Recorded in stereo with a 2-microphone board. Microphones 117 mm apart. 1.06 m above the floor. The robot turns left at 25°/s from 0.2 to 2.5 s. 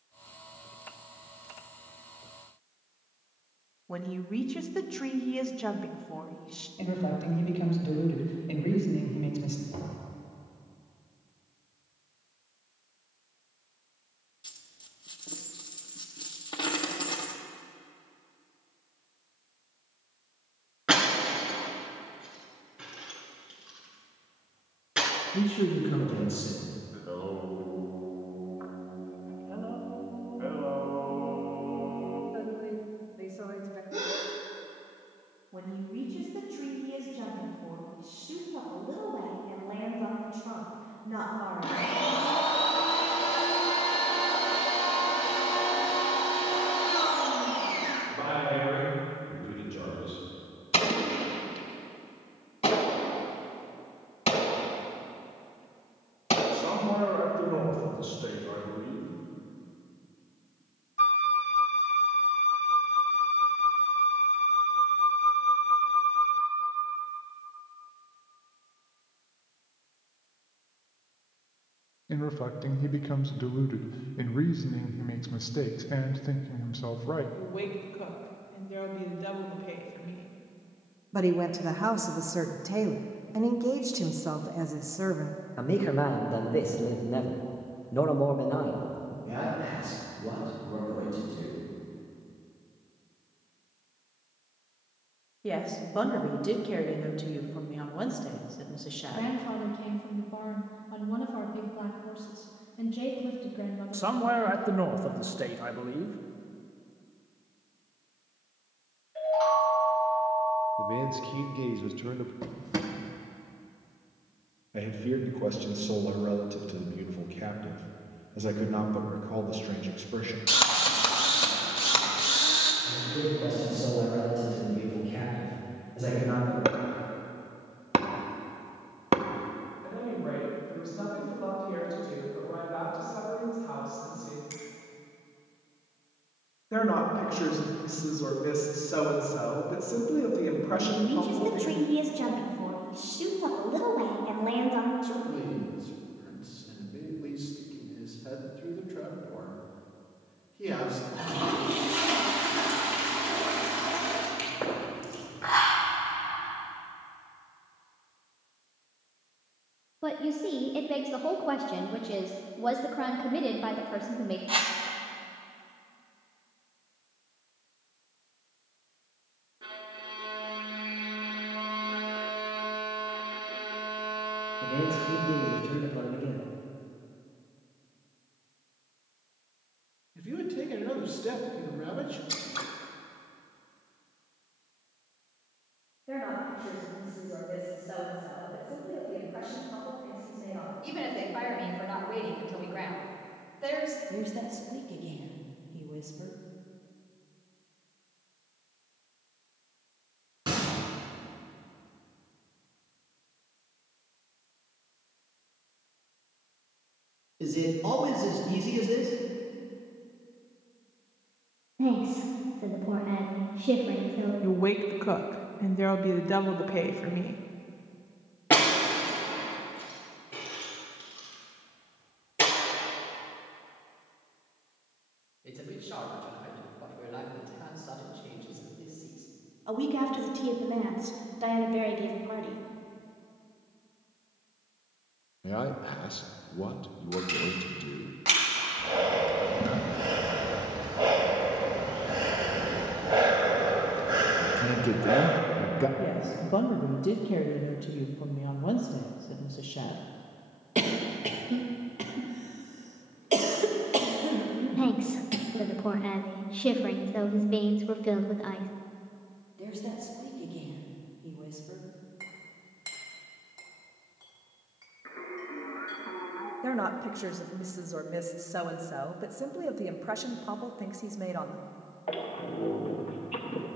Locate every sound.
3.9 s a woman speaking: 5° left (ahead or behind), 0.8 m
6.8 s a man speaking: 60° left (ahead or behind), 1.6 m
9.7 s knocking: 80° right, 1.7 m
14.4 s a dropped coin: 40° left (ahead or behind), 0.6 m
20.9 s breaking glass: 10° right (ahead or behind), 2 m
25.3 s a man speaking: 55° left (ahead or behind), 1.1 m
26.9 s singing: 20° right (ahead or behind), 1.1 m
32.3 s a woman speaking: 25° right (ahead or behind), 1.6 m
33.9 s a gasp: 80° right, 1.5 m
35.5 s a woman speaking: 70° right (ahead or behind), 1.7 m
41.6 s a blender: 50° left (ahead or behind), 1.3 m
48.1 s a man speaking: 65° right (ahead or behind), 3.5 m
50.7 s an explosion: 55° left (ahead or behind), 1.6 m
56.5 s a man speaking: 45° right (ahead or behind), 2.5 m
61.0 s a flute: 65° left (ahead or behind), 0.7 m
72.1 s a man speaking: 30° left (ahead or behind), 0.6 m
77.3 s a woman speaking: 70° left (ahead or behind), 1.3 m
81.1 s a woman speaking: 25° right (ahead or behind), 0.5 m
85.6 s a man speaking: 20° left (ahead or behind), 0.9 m
89.2 s a man speaking: 30° right (ahead or behind), 3.5 m
95.4 s a woman speaking: 5° left (ahead or behind), 1.2 m
99.2 s a woman speaking: 45° left (ahead or behind), 1.0 m
103.9 s a man speaking: 20° right (ahead or behind), 0.6 m
109.2 s a chime: centre (ahead or behind), 4.5 m
110.8 s a man speaking: 45° right (ahead or behind), 0.5 m
112.4 s a drawer: 30° right (ahead or behind), 0.8 m
114.7 s a man speaking: 70° right (ahead or behind), 1.1 m
120.5 s a drill: 45° left (ahead or behind), 1.3 m
122.8 s a man speaking: 5° right (ahead or behind), 4 m
126.7 s chopping: 60° right (ahead or behind), 0.5 m
129.8 s a woman speaking: 5° right (ahead or behind), 4.5 m
134.5 s a finger snap: 60° right (ahead or behind), 2 m
136.7 s a woman speaking: 25° left (ahead or behind), 2 m
140.7 s a woman speaking: 60° right (ahead or behind), 1.5 m
145.0 s a man speaking: 5° right (ahead or behind), 3 m
151.1 s a toilet flushing: 15° right (ahead or behind), 2 m
154.4 s a pop: 20° left (ahead or behind), 3 m
160.0 s a woman speaking: 5° left (ahead or behind), 0.6 m
164.5 s a whoosh: 45° right (ahead or behind), 0.9 m
169.6 s a violin: 40° right (ahead or behind), 0.5 m
174.6 s a man speaking: 65° left (ahead or behind), 1.2 m
180.2 s a man speaking: 15° right (ahead or behind), 1.9 m
182.3 s scissors: 45° left (ahead or behind), 1.0 m
186.1 s a woman speaking: 10° right (ahead or behind), 3 m
190.8 s a woman speaking: 5° right (ahead or behind), 3 m
194.1 s a woman speaking: 65° right (ahead or behind), 1.7 m
200.5 s a gunshot: 40° right (ahead or behind), 2.5 m
207.4 s a man speaking: 60° right (ahead or behind), 1.4 m
211.8 s a woman speaking: 85° right, 1.0 m
214.4 s a woman speaking: 20° left (ahead or behind), 0.6 m
218.5 s breaking glass: 15° left (ahead or behind), 3 m
225.4 s a man speaking: 15° right (ahead or behind), 3.5 m
229.7 s a woman speaking: 55° right (ahead or behind), 1.4 m
235.4 s a man speaking: 45° left (ahead or behind), 0.7 m
237.1 s crushing: 70° right (ahead or behind), 4.5 m
238.8 s breathing: 40° right (ahead or behind), 1.0 m
244.4 s a man speaking: 25° left (ahead or behind), 0.7 m
246.0 s a woman speaking: 70° left (ahead or behind), 0.6 m
250.8 s a cough: 75° right (ahead or behind), 1.2 m
254.8 s a woman speaking: 10° left (ahead or behind), 0.8 m
259.6 s a woman speaking: 45° right (ahead or behind), 1.9 m
262.2 s a clink: 30° right (ahead or behind), 1.8 m
265.1 s singing: 30° left (ahead or behind), 1.5 m
266.6 s a woman speaking: 25° right (ahead or behind), 0.7 m
272.1 s a squeak: 60° left (ahead or behind), 1.0 m